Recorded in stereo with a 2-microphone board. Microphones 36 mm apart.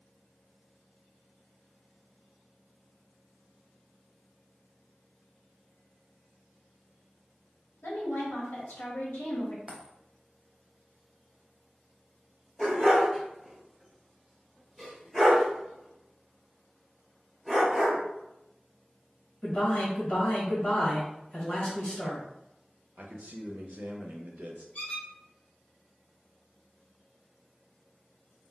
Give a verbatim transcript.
Let me wipe off that strawberry jam over there. Goodbye, goodbye, goodbye. At last we start. I could see them examining the dead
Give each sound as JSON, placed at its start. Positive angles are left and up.
{"t": 7.8, "sound": "a woman speaking", "side_deg": 70, "distance_m": 1.2}
{"t": 9.7, "sound": "a dropped coin", "side_deg": -30, "distance_m": 0.6}
{"t": 12.6, "sound": "a dog barking", "side_deg": 5, "distance_m": 1.1}
{"t": 19.4, "sound": "a man speaking", "side_deg": 40, "distance_m": 1.2}
{"t": 23.0, "sound": "a man speaking", "side_deg": -50, "distance_m": 0.6}
{"t": 24.8, "sound": "a squeak", "side_deg": 45, "distance_m": 1.0}